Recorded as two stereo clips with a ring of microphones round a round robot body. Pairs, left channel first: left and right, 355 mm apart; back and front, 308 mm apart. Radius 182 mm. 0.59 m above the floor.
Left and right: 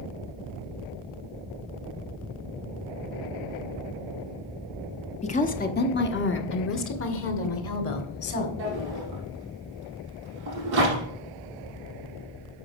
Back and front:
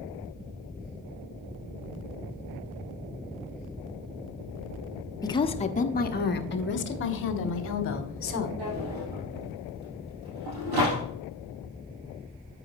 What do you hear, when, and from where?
5.2 s a woman speaking: 120° left, 0.9 m; by 8.5 s 140° left, 2 m
8.6 s a drawer: 30° right, 4.5 m